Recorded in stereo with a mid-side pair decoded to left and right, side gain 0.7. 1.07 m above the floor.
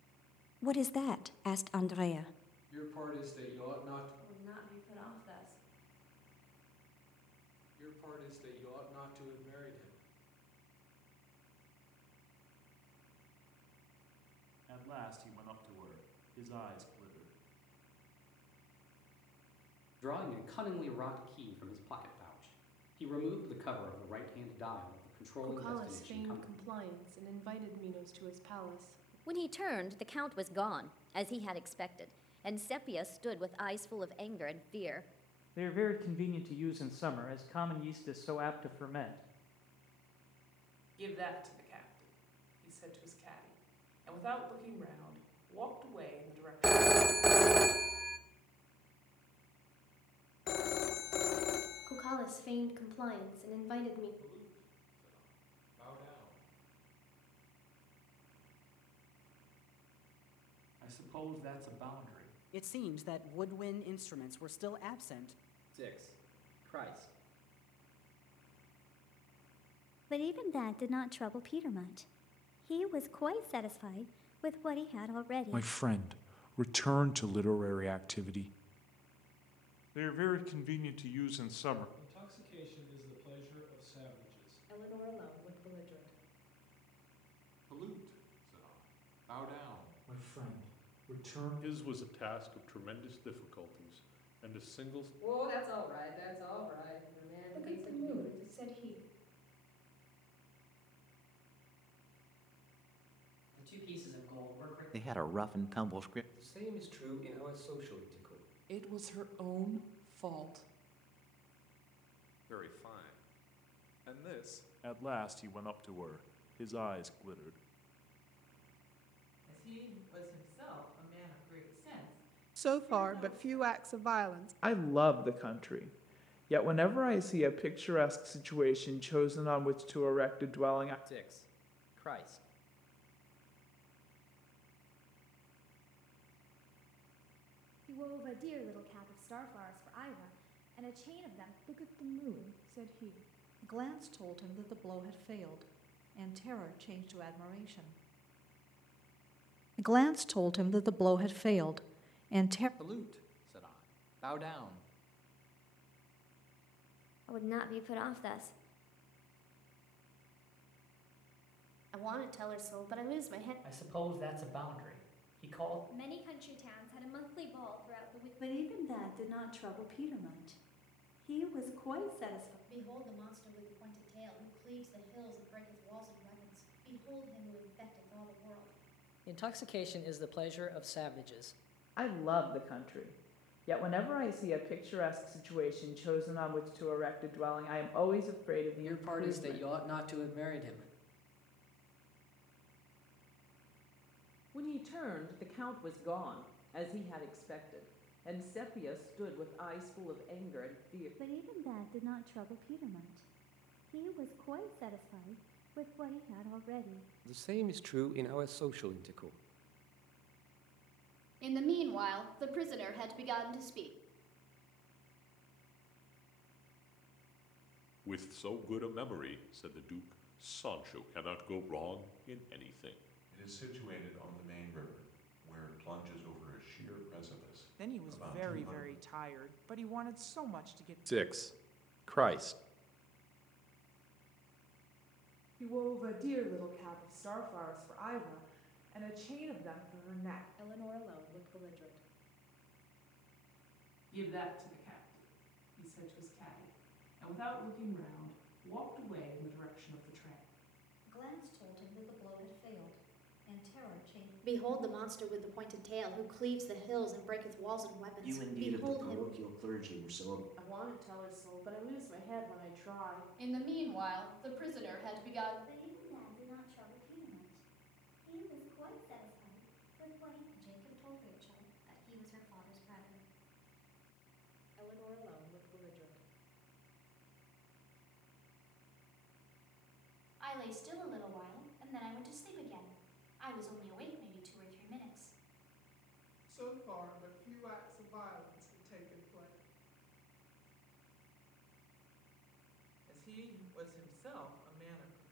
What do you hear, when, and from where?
0.6 s a woman speaking: 30° left, 0.6 m
2.7 s a man speaking: 20° left, 8 m
4.2 s a woman speaking: 30° left, 5.5 m
7.8 s a man speaking: 25° left, 3.5 m
14.7 s a man speaking: 60° right, 2.5 m
20.0 s a man speaking: 35° left, 2.5 m
25.4 s a woman speaking: 60° right, 1.7 m
29.3 s a woman speaking: straight ahead, 0.5 m
35.6 s a man speaking: 40° left, 0.9 m
41.0 s a woman speaking: 20° right, 4 m
46.6 s a phone ringing: 5° right, 0.7 m
50.5 s a phone ringing: 50° left, 0.5 m
51.9 s a woman speaking: 45° left, 2.5 m
54.2 s a man speaking: 20° left, 5 m
60.8 s a man speaking: 65° right, 2 m
62.5 s a man speaking: 65° left, 0.6 m
65.7 s a man speaking: 60° right, 1.8 m
70.1 s a woman speaking: 25° left, 0.6 m
75.5 s a man speaking: straight ahead, 0.7 m
80.0 s a man speaking: 70° left, 0.9 m
82.0 s a man speaking: 25° left, 7 m
84.7 s a woman speaking: 40° left, 3.5 m
87.7 s a man speaking: 50° right, 2.5 m
90.1 s a man speaking: 10° right, 3.5 m
91.6 s a man speaking: 35° left, 1.6 m
95.2 s a woman speaking: 70° left, 4.5 m
97.5 s a woman speaking: 25° right, 4.5 m
103.5 s a man speaking: 65° left, 5.5 m
104.9 s a man speaking: 10° right, 0.7 m
106.3 s a man speaking: 10° right, 4.5 m
108.7 s a woman speaking: 40° right, 1.6 m
112.5 s a man speaking: 65° left, 1.3 m
114.8 s a man speaking: 5° left, 0.8 m
119.5 s a woman speaking: 10° left, 6.5 m
122.6 s a woman speaking: 40° right, 0.5 m
124.6 s a woman speaking: 5° left, 0.6 m
131.1 s a man speaking: 45° left, 1.1 m
137.9 s a woman speaking: 45° right, 1.2 m
141.7 s a woman speaking: 40° right, 1.0 m
143.6 s a woman speaking: 40° right, 1.5 m
149.8 s a woman speaking: 5° right, 0.5 m
152.8 s a man speaking: 5° right, 1.2 m
157.3 s a woman speaking: 65° left, 1.0 m
161.9 s a woman speaking: 50° right, 1.8 m
163.6 s a man speaking: straight ahead, 4 m
165.9 s a woman speaking: 45° left, 3 m
168.4 s a woman speaking: 35° left, 2.5 m
172.7 s a woman speaking: 20° right, 6 m
179.3 s a man speaking: 55° left, 0.9 m
182.0 s a woman speaking: 50° left, 1.1 m
188.8 s a man speaking: 35° left, 2.5 m
194.5 s a woman speaking: 15° left, 1.4 m
201.2 s a woman speaking: 65° right, 0.7 m
207.2 s a man speaking: 65° right, 0.6 m
211.4 s a woman speaking: 45° right, 2.5 m
218.1 s a man speaking: 30° left, 1.2 m
223.3 s a man speaking: 10° left, 5.5 m
227.8 s a woman speaking: 50° right, 1.0 m
231.1 s a man speaking: 15° right, 0.8 m
235.6 s a woman speaking: 20° right, 2.5 m
240.6 s a woman speaking: 15° left, 2.5 m
244.1 s a woman speaking: 25° left, 7.5 m
251.1 s a woman speaking: 55° left, 5.5 m
254.4 s a woman speaking: 45° right, 2.5 m
258.2 s a man speaking: 25° right, 2.5 m
260.6 s a woman speaking: 25° right, 3 m
263.4 s a woman speaking: 25° right, 5.5 m
265.7 s a woman speaking: 50° left, 6 m
270.5 s a woman speaking: 15° right, 7 m
274.8 s a woman speaking: straight ahead, 3.5 m
280.4 s a woman speaking: 15° right, 5.5 m
286.5 s a woman speaking: 25° left, 5.5 m
293.1 s a woman speaking: 15° right, 4 m